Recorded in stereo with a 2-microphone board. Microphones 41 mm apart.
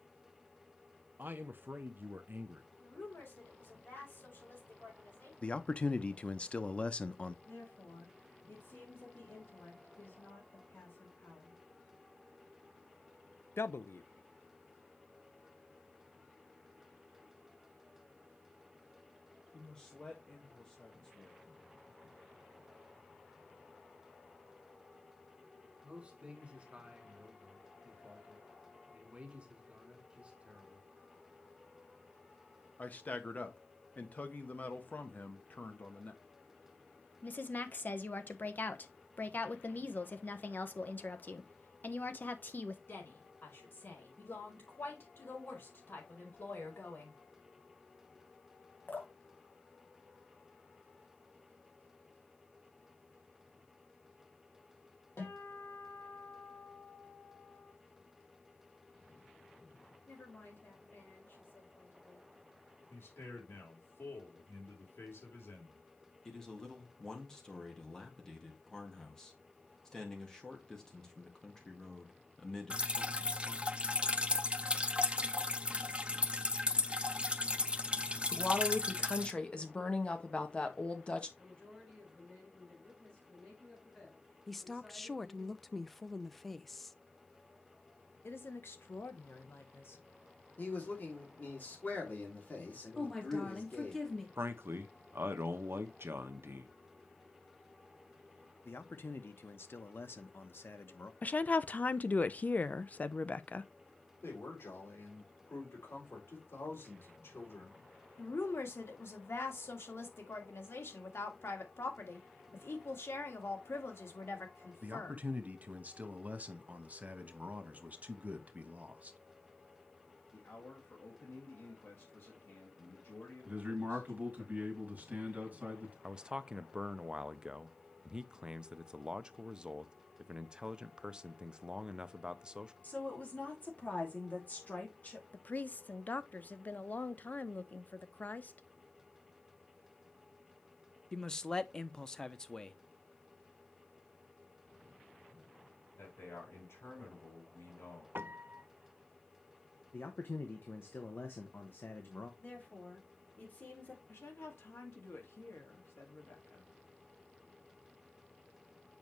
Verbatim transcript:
I am afraid you are angry. Rumors that it was a vast socialistic organization. The opportunity to instill a lesson on. Therefore, it seems that the intellect is not a passive power. W. You must let impulse have its way. Most things is high and noble, he faltered, and wages have gone up just terrible. I staggered up, and tugging the metal from him, turned on the neck. Missus Max says you are to break out. Break out with the measles if nothing else will interrupt you. And you are to have tea with... Denny, I should say, belonged quite to the worst type of employer going. Never mind that man, she said pointedly. He stared now full into the face of his enemy. It is a little one-story dilapidated farmhouse, standing a short distance from the country road, amid... Guadalupe country is burning up about that old Dutch... The majority of the men who had witnessed the making of the bed... He stopped short and looked me full in the face. It is an extraordinary likeness. He was looking me squarely in the face. And oh, my darling, forgive me. Frankly, I don't like John Dee. The opportunity to instill a lesson on the savage morale. I shan't have time to do it here, said Rebecca. They were jolly and proved a comfort to thousands of children. Rumors said it was a vast socialistic organization without private property, with equal sharing of all privileges were never confirmed. The opportunity to instill a lesson on the savage marauders was too good to be lost. The hour for opening the inquest was at hand. The majority of it is remarkable to be able to stand outside the... I was talking to Byrne a while ago, and he claims that it's a logical result if an intelligent person thinks long enough about the social... So it was not surprising that striped chip... The priests and doctors have been a long time looking for the Christ. You must let impulse have its way. That they are interminable, we know. The opportunity to instill a lesson on the savage morale. Therefore, it seems that... I shan't have time to do it here, said Rebecca.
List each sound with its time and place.
1.2 s a man speaking: 50° right (ahead or behind), 0.6 m
2.8 s a woman speaking: 60° left (ahead or behind), 6 m
5.4 s a man speaking: 25° left (ahead or behind), 0.6 m
7.5 s a woman speaking: 60° left (ahead or behind), 5 m
13.6 s a man speaking: 75° left (ahead or behind), 0.5 m
19.5 s a man speaking: 20° left (ahead or behind), 1.7 m
25.8 s a man speaking: 25° right (ahead or behind), 3 m
32.8 s a man speaking: 45° left (ahead or behind), 1.2 m
37.2 s a woman speaking: 50° left (ahead or behind), 1.0 m
42.9 s a woman speaking: 60° left (ahead or behind), 5 m
48.9 s dripping: 50° left (ahead or behind), 2 m
55.2 s a guitar: 75° left (ahead or behind), 3 m
60.1 s a woman speaking: 65° left (ahead or behind), 5.5 m
62.9 s a man speaking: 85° left, 4 m
66.2 s a man speaking: 15° left (ahead or behind), 2 m
72.7 s dripping: 25° right (ahead or behind), 0.6 m
78.3 s a woman speaking: 30° left (ahead or behind), 1.5 m
81.4 s a woman speaking: 25° left (ahead or behind), 4 m
84.5 s a woman speaking: 5° left (ahead or behind), 0.5 m
88.2 s a woman speaking: 65° left (ahead or behind), 1.1 m
90.6 s a man speaking: 50° left (ahead or behind), 2.5 m
93.0 s a woman speaking: 15° left (ahead or behind), 2.5 m
94.4 s a man speaking: 75° right (ahead or behind), 0.8 m
98.7 s a man speaking: 65° left (ahead or behind), 0.9 m
101.2 s a woman speaking: 40° left (ahead or behind), 0.5 m
104.2 s a man speaking: 85° left, 4.5 m
108.2 s a woman speaking: 75° left (ahead or behind), 1.8 m
114.8 s a man speaking: 40° right (ahead or behind), 1.1 m
120.3 s a man speaking: 80° left, 2 m
123.5 s a man speaking: 35° right (ahead or behind), 2.5 m
126.0 s a man speaking: 20° right (ahead or behind), 0.5 m
132.8 s a woman speaking: 45° left (ahead or behind), 3 m
135.3 s a woman speaking: 40° left (ahead or behind), 0.7 m
141.1 s a man speaking: 15° left (ahead or behind), 0.6 m
146.0 s a man speaking: 75° left (ahead or behind), 4 m
148.2 s a piano: 60° right (ahead or behind), 0.5 m
149.9 s a man speaking: 60° left (ahead or behind), 0.9 m
152.4 s a woman speaking: 45° left (ahead or behind), 3 m
154.1 s a woman speaking: 80° left, 2.0 m